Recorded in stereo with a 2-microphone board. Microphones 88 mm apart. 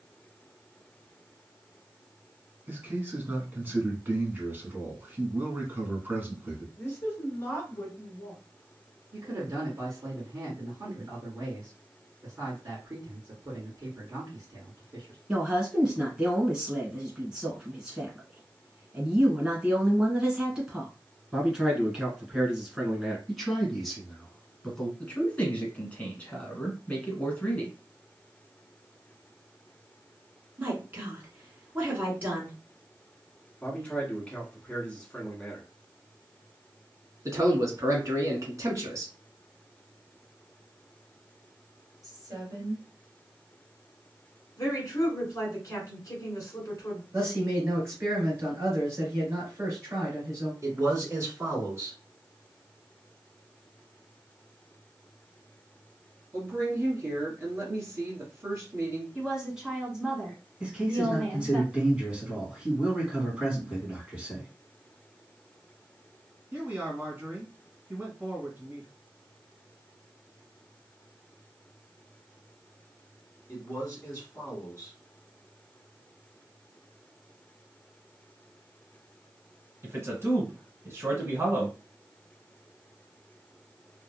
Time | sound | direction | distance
2.7 | a man speaking | 25° right (ahead or behind) | 1.1 m
6.8 | a woman speaking | 25° left (ahead or behind) | 1.6 m
9.1 | a man speaking | 35° right (ahead or behind) | 1.8 m
15.3 | a woman speaking | 10° right (ahead or behind) | 1.7 m
21.3 | a man speaking | 10° right (ahead or behind) | 1.6 m
23.3 | a man speaking | centre (ahead or behind) | 1.6 m
25.0 | a man speaking | 15° left (ahead or behind) | 1.3 m
30.6 | a woman speaking | 25° right (ahead or behind) | 2 m
33.6 | a man speaking | 15° left (ahead or behind) | 1.3 m
37.2 | a man speaking | 40° right (ahead or behind) | 1.3 m
42.0 | a woman speaking | 45° right (ahead or behind) | 2.5 m
44.6 | a woman speaking | 40° left (ahead or behind) | 1.4 m
47.1 | a man speaking | 35° right (ahead or behind) | 2.5 m
50.6 | a man speaking | 35° right (ahead or behind) | 2 m
56.3 | a woman speaking | 35° right (ahead or behind) | 1.6 m
59.1 | a woman speaking | 5° right (ahead or behind) | 1.6 m
60.6 | a man speaking | 10° right (ahead or behind) | 1.7 m
66.5 | a man speaking | 20° right (ahead or behind) | 1.7 m
73.5 | a man speaking | 20° left (ahead or behind) | 1.5 m
79.8 | a man speaking | 30° right (ahead or behind) | 1.5 m